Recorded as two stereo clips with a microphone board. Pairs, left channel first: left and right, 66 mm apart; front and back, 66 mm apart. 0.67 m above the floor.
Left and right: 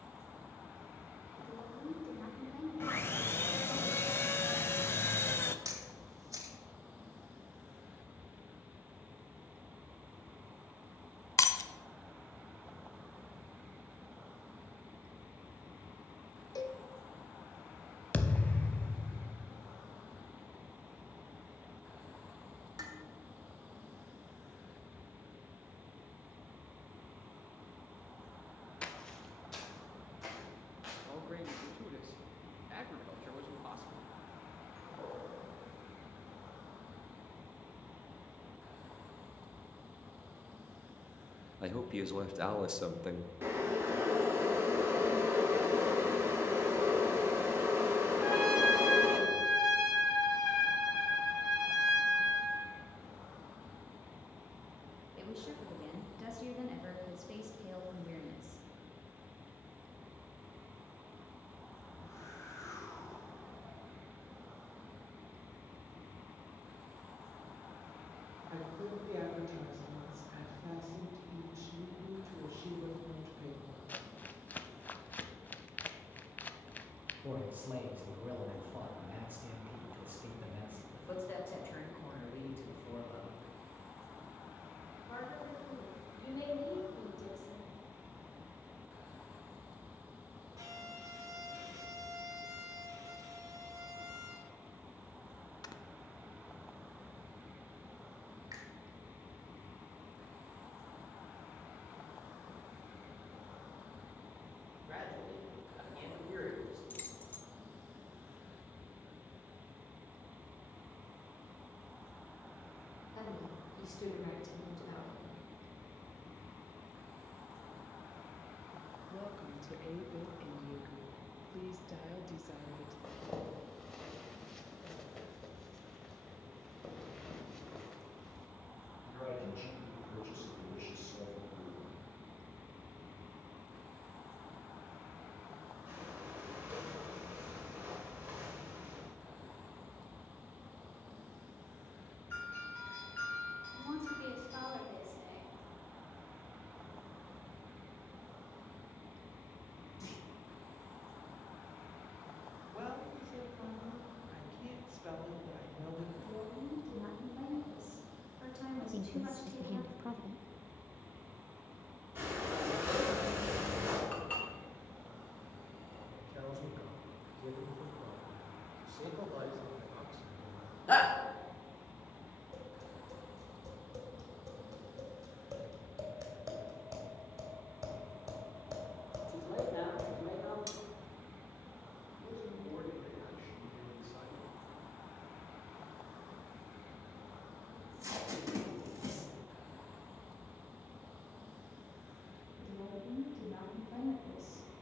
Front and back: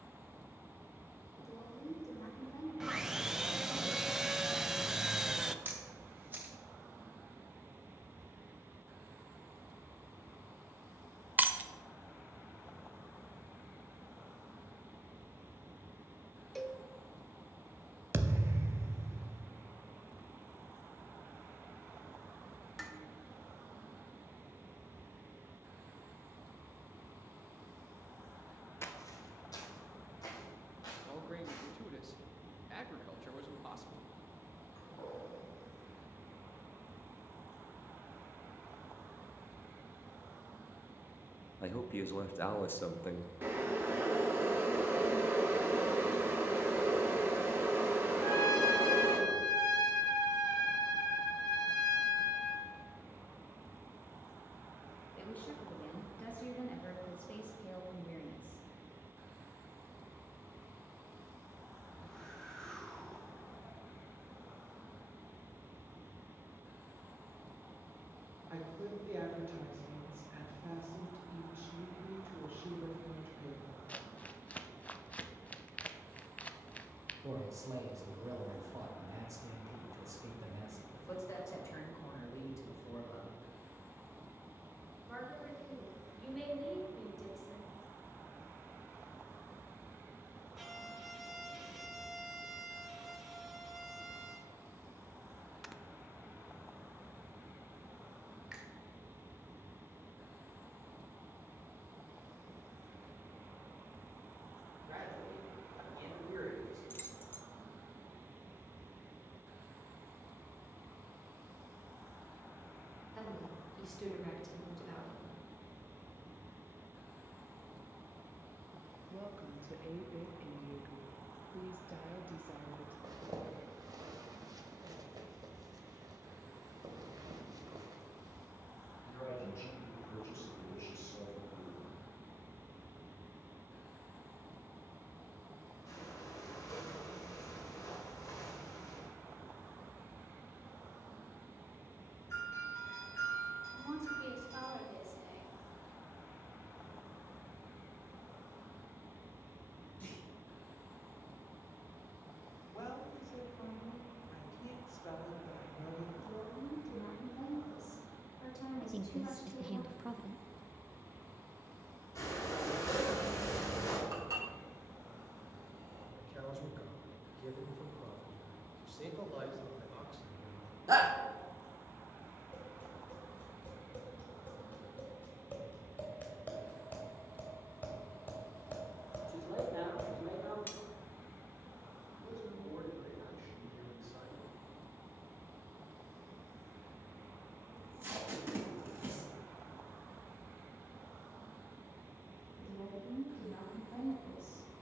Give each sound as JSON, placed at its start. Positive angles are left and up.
{"t": 1.4, "sound": "a woman speaking", "azimuth_deg": 30, "distance_m": 2.5}
{"t": 2.8, "sound": "sawing", "azimuth_deg": 105, "distance_m": 0.5}
{"t": 5.7, "sound": "a camera shutter", "azimuth_deg": -125, "distance_m": 1.6}
{"t": 11.4, "sound": "breaking glass", "azimuth_deg": 120, "distance_m": 0.6}
{"t": 16.6, "sound": "a cowbell", "azimuth_deg": 85, "distance_m": 0.9}
{"t": 18.1, "sound": "a thud", "azimuth_deg": 150, "distance_m": 0.7}
{"t": 22.8, "sound": "dishes clattering", "azimuth_deg": -90, "distance_m": 1.4}
{"t": 28.8, "sound": "footsteps", "azimuth_deg": 25, "distance_m": 0.8}
{"t": 31.1, "sound": "a man speaking", "azimuth_deg": -100, "distance_m": 0.6}
{"t": 34.8, "sound": "a gunshot", "azimuth_deg": -5, "distance_m": 4.0}
{"t": 41.6, "sound": "a man speaking", "azimuth_deg": -20, "distance_m": 0.6}
{"t": 43.4, "sound": "boiling", "azimuth_deg": -135, "distance_m": 1.5}
{"t": 48.2, "sound": "a trumpet", "azimuth_deg": 5, "distance_m": 3.5}
{"t": 55.2, "sound": "a woman speaking", "azimuth_deg": -15, "distance_m": 1.1}
{"t": 61.9, "sound": "a whoosh", "azimuth_deg": 75, "distance_m": 1.6}
{"t": 68.5, "sound": "a woman speaking", "azimuth_deg": -125, "distance_m": 1.6}
{"t": 73.9, "sound": "crumpling", "azimuth_deg": 50, "distance_m": 0.6}
{"t": 77.2, "sound": "a man speaking", "azimuth_deg": -150, "distance_m": 2.0}
{"t": 80.9, "sound": "a man speaking", "azimuth_deg": 35, "distance_m": 2.5}
{"t": 85.1, "sound": "a woman speaking", "azimuth_deg": 90, "distance_m": 3.0}
{"t": 90.6, "sound": "a violin", "azimuth_deg": -95, "distance_m": 1.8}
{"t": 95.6, "sound": "snoring", "azimuth_deg": 90, "distance_m": 0.6}
{"t": 98.5, "sound": "a finger snap", "azimuth_deg": -105, "distance_m": 2.0}
{"t": 104.9, "sound": "a man speaking", "azimuth_deg": -165, "distance_m": 2.5}
{"t": 106.9, "sound": "keys jangling", "azimuth_deg": 35, "distance_m": 0.8}
{"t": 113.2, "sound": "a woman speaking", "azimuth_deg": 85, "distance_m": 3.0}
{"t": 119.1, "sound": "a woman speaking", "azimuth_deg": -175, "distance_m": 0.6}
{"t": 123.0, "sound": "a zipper", "azimuth_deg": 170, "distance_m": 1.2}
{"t": 129.1, "sound": "a man speaking", "azimuth_deg": 35, "distance_m": 5.0}
{"t": 135.9, "sound": "breathing", "azimuth_deg": -30, "distance_m": 2.0}
{"t": 142.3, "sound": "a doorbell", "azimuth_deg": 30, "distance_m": 3.0}
{"t": 143.8, "sound": "a woman speaking", "azimuth_deg": -140, "distance_m": 2.0}
{"t": 150.0, "sound": "a clunk", "azimuth_deg": 60, "distance_m": 3.5}
{"t": 152.7, "sound": "a woman speaking", "azimuth_deg": -20, "distance_m": 1.9}
{"t": 156.2, "sound": "a woman speaking", "azimuth_deg": -15, "distance_m": 3.5}
{"t": 158.8, "sound": "a woman speaking", "azimuth_deg": -110, "distance_m": 0.7}
{"t": 162.2, "sound": "breathing", "azimuth_deg": -30, "distance_m": 2.5}
{"t": 164.1, "sound": "dishes clattering", "azimuth_deg": 155, "distance_m": 2.5}
{"t": 166.2, "sound": "a man speaking", "azimuth_deg": -95, "distance_m": 2.0}
{"t": 170.9, "sound": "a shout", "azimuth_deg": 150, "distance_m": 1.5}
{"t": 172.5, "sound": "tapping", "azimuth_deg": -60, "distance_m": 2.0}
{"t": 179.3, "sound": "a man speaking", "azimuth_deg": 135, "distance_m": 2.0}
{"t": 180.7, "sound": "cutlery clinking", "azimuth_deg": -60, "distance_m": 0.9}
{"t": 182.1, "sound": "a man speaking", "azimuth_deg": 145, "distance_m": 3.5}
{"t": 187.8, "sound": "tape being pulled", "azimuth_deg": -130, "distance_m": 2.0}
{"t": 192.6, "sound": "a woman speaking", "azimuth_deg": 50, "distance_m": 4.5}